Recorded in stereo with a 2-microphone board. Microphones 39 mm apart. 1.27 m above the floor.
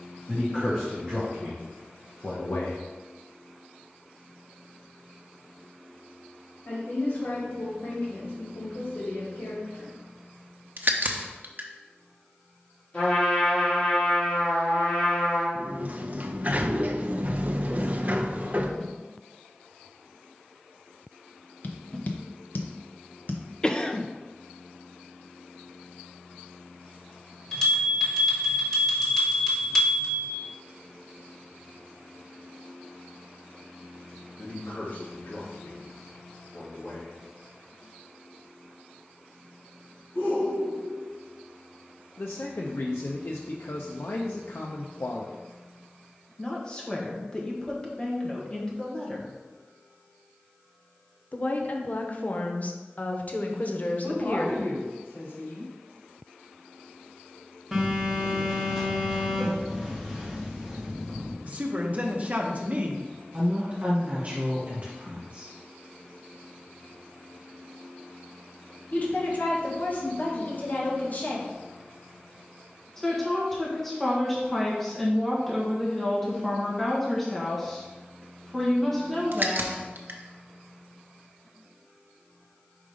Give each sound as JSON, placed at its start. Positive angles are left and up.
{"t": 0.3, "sound": "a man speaking", "side_deg": 25, "distance_m": 2.5}
{"t": 6.7, "sound": "a woman speaking", "side_deg": 75, "distance_m": 2.0}
{"t": 10.8, "sound": "a crack", "side_deg": -55, "distance_m": 0.7}
{"t": 12.9, "sound": "a trumpet", "side_deg": 35, "distance_m": 2.5}
{"t": 15.6, "sound": "a sliding door", "side_deg": -35, "distance_m": 0.5}
{"t": 18.8, "sound": "a whoosh", "side_deg": 15, "distance_m": 0.9}
{"t": 21.6, "sound": "tapping", "side_deg": 55, "distance_m": 0.7}
{"t": 23.6, "sound": "a cough", "side_deg": 25, "distance_m": 0.6}
{"t": 27.5, "sound": "a bell", "side_deg": 15, "distance_m": 2.5}
{"t": 34.4, "sound": "a man speaking", "side_deg": 60, "distance_m": 2.5}
{"t": 40.1, "sound": "a shout", "side_deg": 70, "distance_m": 3.0}
{"t": 42.2, "sound": "a man speaking", "side_deg": 75, "distance_m": 0.5}
{"t": 46.4, "sound": "a woman speaking", "side_deg": 25, "distance_m": 1.4}
{"t": 51.3, "sound": "a woman speaking", "side_deg": 40, "distance_m": 0.8}
{"t": 54.0, "sound": "a woman speaking", "side_deg": 80, "distance_m": 2.5}
{"t": 57.7, "sound": "a phone buzzing", "side_deg": 0, "distance_m": 1.9}
{"t": 61.4, "sound": "a woman speaking", "side_deg": -35, "distance_m": 0.9}
{"t": 63.3, "sound": "a woman speaking", "side_deg": -35, "distance_m": 1.7}
{"t": 68.9, "sound": "a woman speaking", "side_deg": 50, "distance_m": 1.6}
{"t": 73.0, "sound": "a woman speaking", "side_deg": 10, "distance_m": 1.3}
{"t": 79.3, "sound": "a crack", "side_deg": -55, "distance_m": 0.7}